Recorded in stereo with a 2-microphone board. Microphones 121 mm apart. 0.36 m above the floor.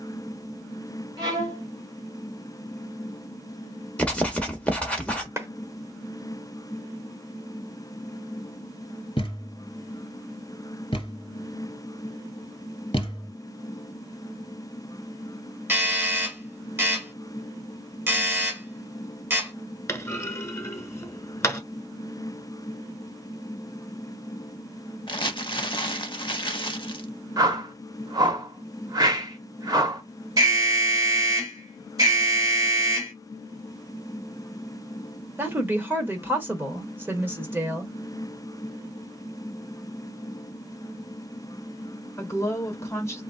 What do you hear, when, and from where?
1.2 s a violin: 30° right (ahead or behind), 1.5 m
4.0 s writing: 10° left (ahead or behind), 1.0 m
5.4 s a clap: 20° right (ahead or behind), 0.9 m
9.2 s a thud: 45° left (ahead or behind), 1.3 m
15.7 s a doorbell: 15° right (ahead or behind), 1.2 m
19.9 s a clunk: 25° left (ahead or behind), 0.6 m
25.1 s crumpling: 40° left (ahead or behind), 0.5 m
27.4 s a whoosh: 35° right (ahead or behind), 0.8 m
30.4 s an alarm: 30° right (ahead or behind), 2.5 m
35.4 s a woman speaking: 15° right (ahead or behind), 0.9 m
42.2 s a woman speaking: 25° left (ahead or behind), 1.1 m